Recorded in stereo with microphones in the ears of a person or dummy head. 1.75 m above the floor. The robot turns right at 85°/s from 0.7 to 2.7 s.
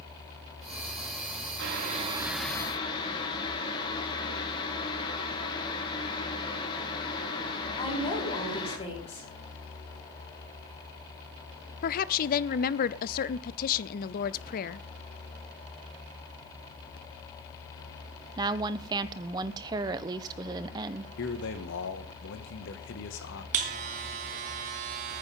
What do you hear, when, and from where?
1.6 s boiling: 70° right, 2.5 m; by 8.8 s 25° left, 2.5 m
7.8 s a woman speaking: 35° left (ahead or behind), 5.5 m
11.8 s a woman speaking: 50° left (ahead or behind), 0.6 m
18.4 s a woman speaking: 25° right (ahead or behind), 0.9 m
21.2 s a man speaking: 65° left (ahead or behind), 2.0 m
23.5 s a buzzer: 35° right (ahead or behind), 1.1 m